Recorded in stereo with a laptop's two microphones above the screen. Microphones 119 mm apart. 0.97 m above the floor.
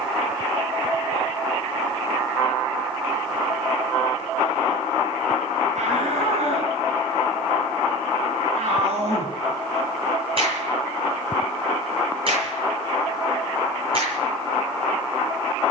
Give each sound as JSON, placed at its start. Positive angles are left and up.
{"t": 5.8, "sound": "a shout", "side_deg": -65, "distance_m": 6.5}
{"t": 10.4, "sound": "a crack", "side_deg": -50, "distance_m": 8.0}